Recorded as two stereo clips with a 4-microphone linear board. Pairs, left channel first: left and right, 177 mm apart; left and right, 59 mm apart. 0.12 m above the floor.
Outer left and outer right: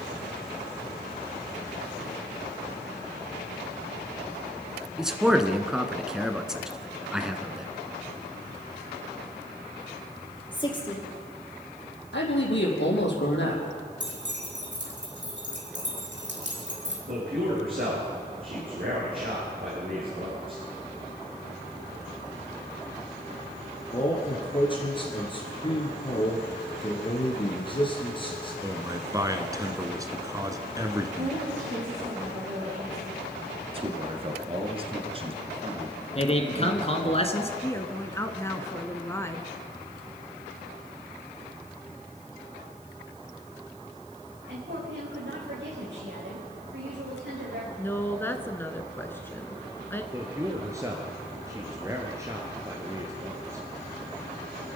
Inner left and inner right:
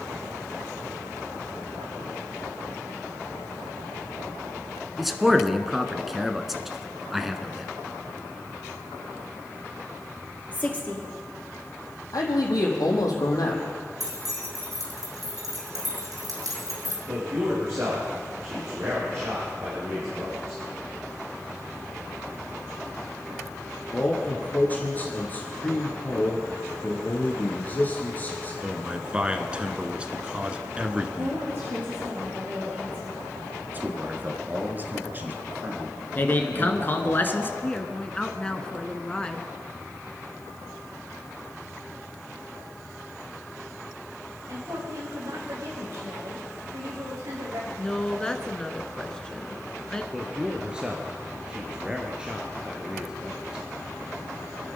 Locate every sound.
5.0 s a man speaking: 5° right (ahead or behind), 1.1 m
10.5 s a woman speaking: 25° left (ahead or behind), 4 m
12.1 s a man speaking: 70° left (ahead or behind), 4 m
14.0 s keys jangling: 75° right (ahead or behind), 4.5 m
17.1 s a man speaking: 50° right (ahead or behind), 6.5 m
23.9 s a man speaking: 25° left (ahead or behind), 2.5 m
28.6 s a man speaking: 20° right (ahead or behind), 1.5 m
31.2 s a woman speaking: 35° right (ahead or behind), 5 m
33.7 s a man speaking: 30° right (ahead or behind), 2 m
36.1 s a man speaking: 30° left (ahead or behind), 1.6 m
37.6 s a woman speaking: 15° left (ahead or behind), 1.0 m
44.5 s a woman speaking: 65° right (ahead or behind), 7.5 m
47.8 s a woman speaking: 10° left (ahead or behind), 1.2 m
50.1 s a man speaking: 15° right (ahead or behind), 1.6 m